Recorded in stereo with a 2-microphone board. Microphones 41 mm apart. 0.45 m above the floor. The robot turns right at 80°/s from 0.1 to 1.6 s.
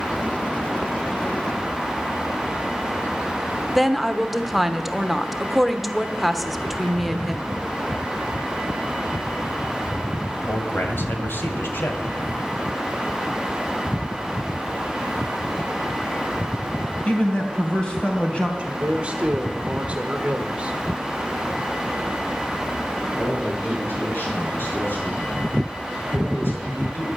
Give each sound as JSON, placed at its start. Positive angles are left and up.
{"t": 3.8, "sound": "a woman speaking", "side_deg": -5, "distance_m": 0.9}
{"t": 10.5, "sound": "a man speaking", "side_deg": 65, "distance_m": 2.0}
{"t": 17.1, "sound": "a woman speaking", "side_deg": 25, "distance_m": 3.0}
{"t": 18.6, "sound": "a man speaking", "side_deg": -30, "distance_m": 1.6}
{"t": 23.1, "sound": "a man speaking", "side_deg": 60, "distance_m": 7.0}